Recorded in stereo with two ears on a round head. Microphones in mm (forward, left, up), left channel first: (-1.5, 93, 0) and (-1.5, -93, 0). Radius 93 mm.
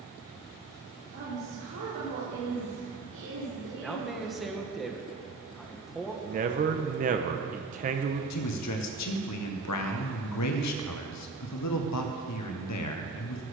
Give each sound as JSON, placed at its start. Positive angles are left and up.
{"t": 1.1, "sound": "a woman speaking", "side_deg": -70, "distance_m": 4.0}
{"t": 3.8, "sound": "a man speaking", "side_deg": 0, "distance_m": 1.5}
{"t": 6.2, "sound": "a man speaking", "side_deg": -35, "distance_m": 0.8}
{"t": 8.3, "sound": "a man speaking", "side_deg": 85, "distance_m": 1.1}